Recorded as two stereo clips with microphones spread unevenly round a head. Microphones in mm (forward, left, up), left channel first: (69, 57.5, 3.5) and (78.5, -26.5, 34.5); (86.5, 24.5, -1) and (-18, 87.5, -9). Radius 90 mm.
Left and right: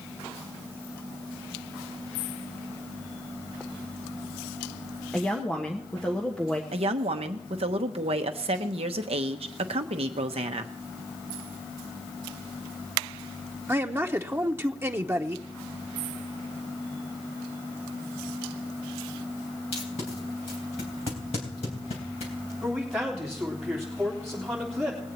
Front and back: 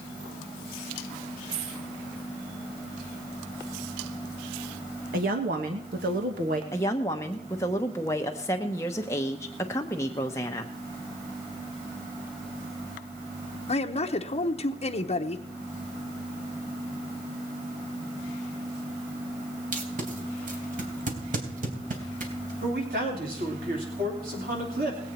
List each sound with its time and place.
5.1 s a woman speaking: 175° left, 1.1 m
6.7 s a woman speaking: 105° right, 1.0 m
13.7 s a man speaking: 10° right, 0.9 m
19.7 s tape being pulled: 135° left, 3 m
22.6 s a man speaking: 165° right, 3.5 m